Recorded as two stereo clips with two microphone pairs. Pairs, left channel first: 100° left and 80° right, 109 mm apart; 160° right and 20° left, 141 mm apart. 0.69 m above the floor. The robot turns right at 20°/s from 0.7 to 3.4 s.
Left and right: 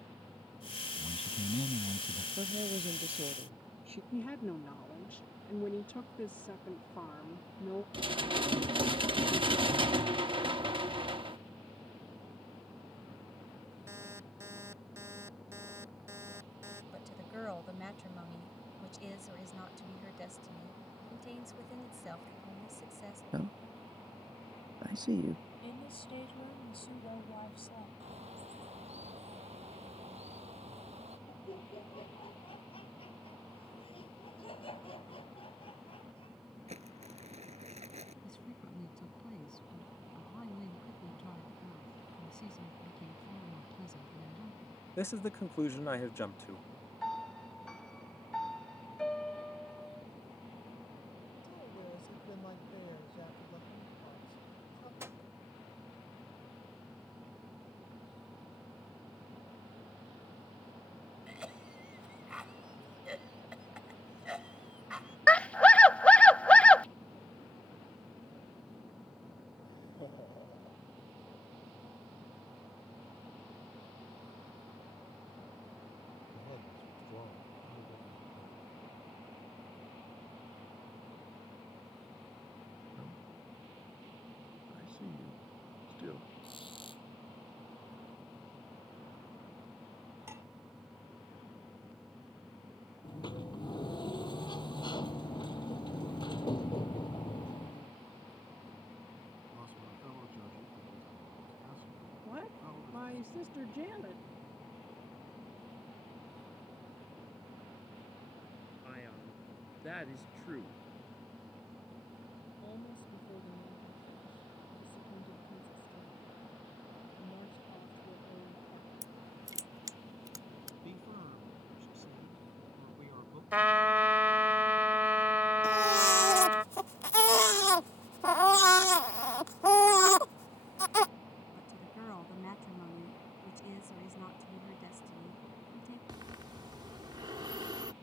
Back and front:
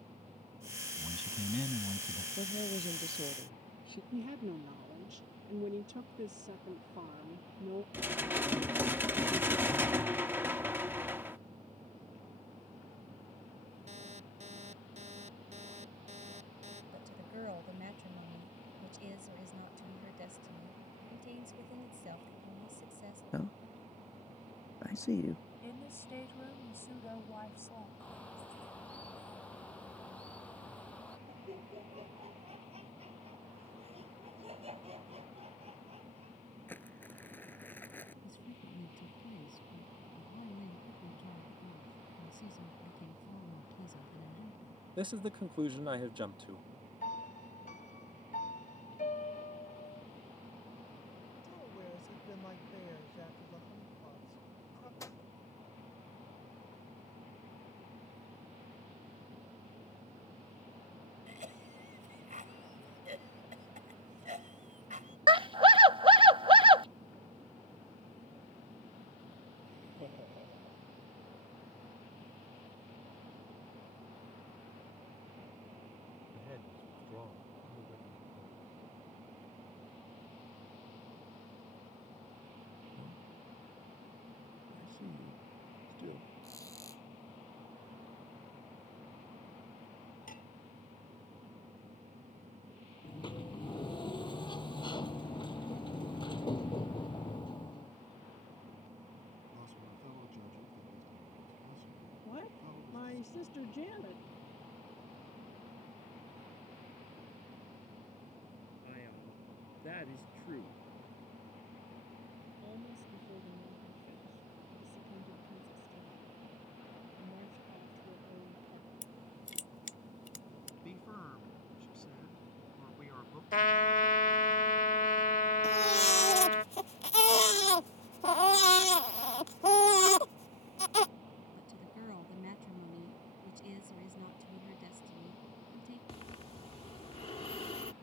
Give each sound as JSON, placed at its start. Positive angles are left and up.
{"t": 1.0, "sound": "a man speaking", "azimuth_deg": 105}
{"t": 2.4, "sound": "a woman speaking", "azimuth_deg": -125}
{"t": 4.1, "sound": "a woman speaking", "azimuth_deg": 25}
{"t": 7.9, "sound": "dishes clattering", "azimuth_deg": -55}
{"t": 13.9, "sound": "an alarm clock", "azimuth_deg": -15}
{"t": 16.9, "sound": "a woman speaking", "azimuth_deg": 5}
{"t": 23.3, "sound": "a man speaking", "azimuth_deg": -100}
{"t": 25.6, "sound": "a woman speaking", "azimuth_deg": 130}
{"t": 28.0, "sound": "a bird", "azimuth_deg": -80}
{"t": 31.3, "sound": "laughter", "azimuth_deg": 65}
{"t": 36.7, "sound": "crumpling", "azimuth_deg": -85}
{"t": 38.2, "sound": "a woman speaking", "azimuth_deg": 180}
{"t": 45.0, "sound": "a man speaking", "azimuth_deg": 45}
{"t": 47.0, "sound": "a piano", "azimuth_deg": 180}
{"t": 51.4, "sound": "a woman speaking", "azimuth_deg": 140}
{"t": 55.0, "sound": "a microwave", "azimuth_deg": -120}
{"t": 61.3, "sound": "a cough", "azimuth_deg": 0}
{"t": 65.3, "sound": "a scream", "azimuth_deg": 25}
{"t": 69.6, "sound": "laughter", "azimuth_deg": 50}
{"t": 76.3, "sound": "a man speaking", "azimuth_deg": 100}
{"t": 83.0, "sound": "a man speaking", "azimuth_deg": 0}
{"t": 86.4, "sound": "a squeak", "azimuth_deg": 135}
{"t": 90.3, "sound": "dishes clattering", "azimuth_deg": -150}
{"t": 93.0, "sound": "a sliding door", "azimuth_deg": 145}
{"t": 99.5, "sound": "a man speaking", "azimuth_deg": -5}
{"t": 102.2, "sound": "a woman speaking", "azimuth_deg": -150}
{"t": 108.8, "sound": "a man speaking", "azimuth_deg": -170}
{"t": 112.6, "sound": "a woman speaking", "azimuth_deg": 55}
{"t": 119.0, "sound": "crushing", "azimuth_deg": -140}
{"t": 120.8, "sound": "a man speaking", "azimuth_deg": -75}
{"t": 123.5, "sound": "a trumpet", "azimuth_deg": -155}
{"t": 125.6, "sound": "a baby crying", "azimuth_deg": 165}
{"t": 131.6, "sound": "a woman speaking", "azimuth_deg": 30}
{"t": 136.1, "sound": "breathing", "azimuth_deg": -120}